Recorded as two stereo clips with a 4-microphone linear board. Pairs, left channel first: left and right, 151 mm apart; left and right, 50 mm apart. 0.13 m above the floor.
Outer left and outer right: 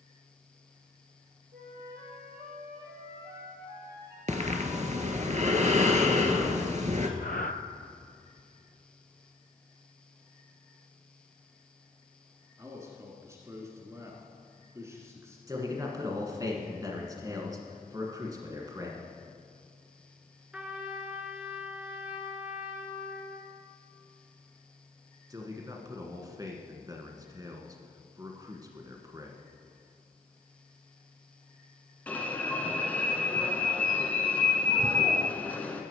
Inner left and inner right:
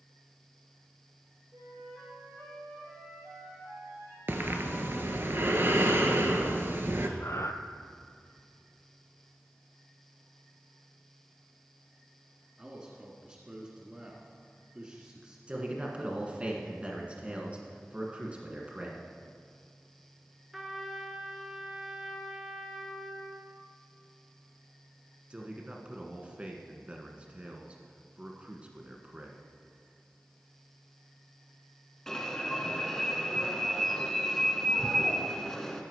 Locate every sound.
1.5 s a flute: 75° right (ahead or behind), 4.5 m
4.3 s breathing: 55° right (ahead or behind), 1.1 m
7.2 s breathing: 75° left (ahead or behind), 0.5 m
12.6 s a man speaking: 20° right (ahead or behind), 1.7 m
15.5 s a man speaking: 25° right (ahead or behind), 1.8 m
20.5 s a trumpet: 5° right (ahead or behind), 1.5 m
25.3 s a man speaking: 25° right (ahead or behind), 1.4 m
32.1 s an alarm: 10° left (ahead or behind), 1.2 m